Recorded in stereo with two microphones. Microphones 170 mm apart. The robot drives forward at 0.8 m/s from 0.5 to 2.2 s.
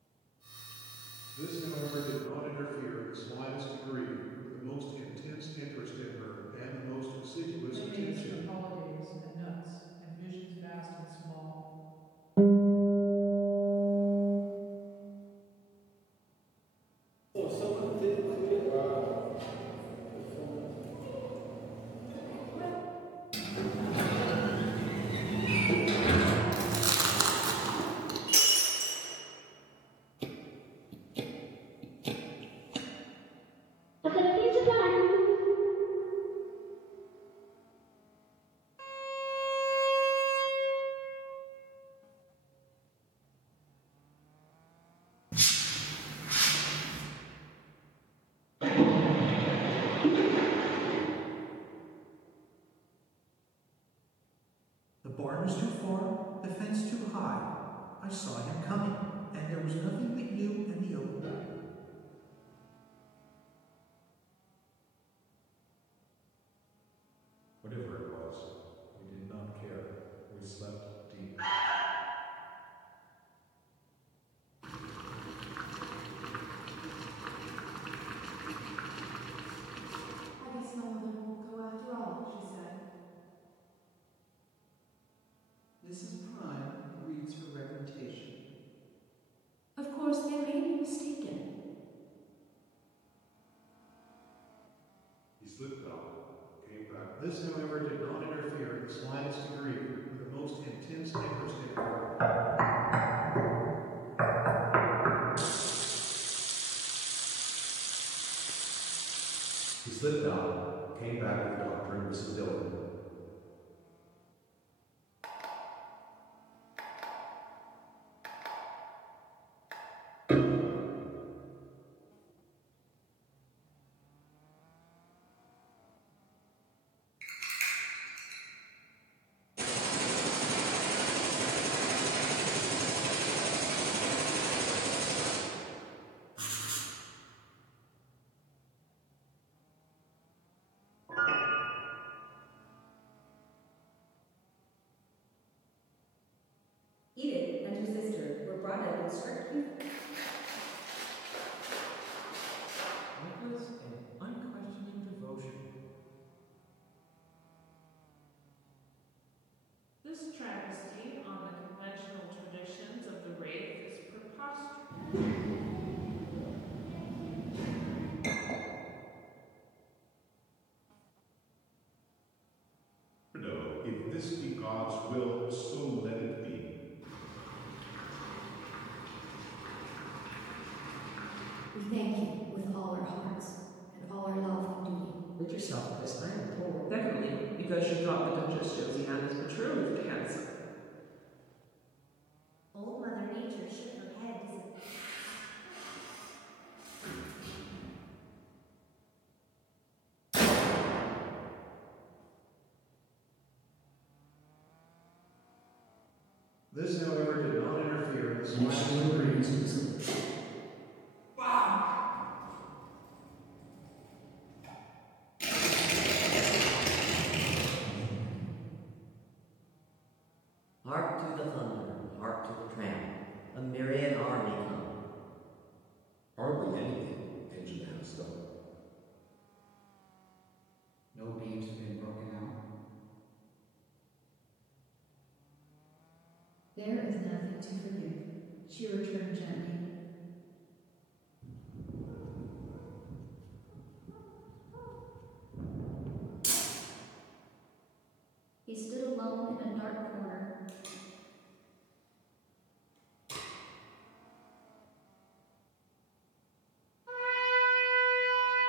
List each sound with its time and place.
1.4 s a man speaking: 45° left (ahead or behind), 1.5 m; by 8.4 s 40° left (ahead or behind), 1.7 m
7.7 s a woman speaking: 45° right (ahead or behind), 2 m
12.4 s a guitar: 25° right (ahead or behind), 1.0 m
17.4 s a microwave: 35° left (ahead or behind), 1.4 m
23.3 s a sliding door: 40° left (ahead or behind), 0.6 m
26.5 s chewing: 25° right (ahead or behind), 0.6 m
28.3 s breaking glass: 15° right (ahead or behind), 1.6 m
30.2 s ticking: 40° right (ahead or behind), 0.6 m
34.0 s singing: 40° right (ahead or behind), 0.9 m
38.8 s a violin: 20° left (ahead or behind), 0.6 m
45.3 s a whoosh: 10° left (ahead or behind), 1.0 m
48.6 s a splash: 35° right (ahead or behind), 1.9 m
55.0 s a man speaking: 5° left (ahead or behind), 1.4 m
61.2 s a piano: 45° right (ahead or behind), 2.0 m
67.6 s a man speaking: 15° right (ahead or behind), 1.8 m
71.4 s an alarm: 20° left (ahead or behind), 1.7 m
74.6 s boiling: centre (ahead or behind), 0.5 m
80.4 s a woman speaking: 20° right (ahead or behind), 1.0 m
85.8 s a woman speaking: 30° left (ahead or behind), 1.4 m
89.8 s a woman speaking: centre (ahead or behind), 1.3 m
95.4 s a man speaking: 25° left (ahead or behind), 1.6 m
97.2 s a man speaking: 15° right (ahead or behind), 1.7 m
101.1 s knocking: 10° right (ahead or behind), 1.3 m
105.4 s frying: 40° right (ahead or behind), 0.5 m
109.8 s a man speaking: 25° left (ahead or behind), 1.7 m
115.2 s an alarm clock: 5° right (ahead or behind), 0.9 m
120.3 s a piano: 10° right (ahead or behind), 0.6 m
127.2 s a rattle: 70° right (ahead or behind), 1.4 m
129.6 s typing on a keyboard: 70° right (ahead or behind), 1.6 m
136.4 s writing: 30° right (ahead or behind), 1.2 m
141.1 s a piano: 20° right (ahead or behind), 0.8 m
147.2 s a woman speaking: 25° left (ahead or behind), 1.7 m
149.8 s footsteps: 55° right (ahead or behind), 0.7 m; by 153.0 s 85° right, 3 m
153.2 s a man speaking: 20° right (ahead or behind), 1.1 m
160.0 s a woman speaking: 35° right (ahead or behind), 1.3 m
164.9 s a child speaking: 35° right (ahead or behind), 1.5 m
168.2 s a clink: 60° left (ahead or behind), 1.5 m
173.3 s a man speaking: 5° right (ahead or behind), 1.8 m
177.0 s boiling: 25° left (ahead or behind), 1.5 m
181.7 s a woman speaking: 40° left (ahead or behind), 1.7 m
185.4 s a man speaking: 25° right (ahead or behind), 1.2 m
186.9 s a woman speaking: 15° left (ahead or behind), 1.1 m
192.7 s a woman speaking: 25° right (ahead or behind), 1.8 m
194.7 s a cupboard door: 25° right (ahead or behind), 1.7 m
200.3 s a gunshot: 25° left (ahead or behind), 1.2 m
206.7 s a man speaking: 20° left (ahead or behind), 1.1 m
208.5 s a man speaking: 30° left (ahead or behind), 1.6 m
210.0 s chopping: 60° right (ahead or behind), 1.9 m
211.4 s a shout: 40° left (ahead or behind), 1.9 m
215.4 s tearing paper: 55° left (ahead or behind), 0.8 m
217.8 s breathing: 25° left (ahead or behind), 1.8 m
220.8 s a man speaking: 10° left (ahead or behind), 1.2 m
226.4 s a man speaking: 15° right (ahead or behind), 1.4 m
231.1 s a man speaking: 35° left (ahead or behind), 1.7 m
236.8 s a woman speaking: 35° right (ahead or behind), 2.0 m
241.4 s a bird: 40° right (ahead or behind), 0.6 m
246.4 s crumpling: 35° left (ahead or behind), 1.6 m
248.7 s a woman speaking: 15° right (ahead or behind), 1.3 m
250.7 s tape being pulled: 30° right (ahead or behind), 1.4 m
257.1 s a trumpet: 25° right (ahead or behind), 1.5 m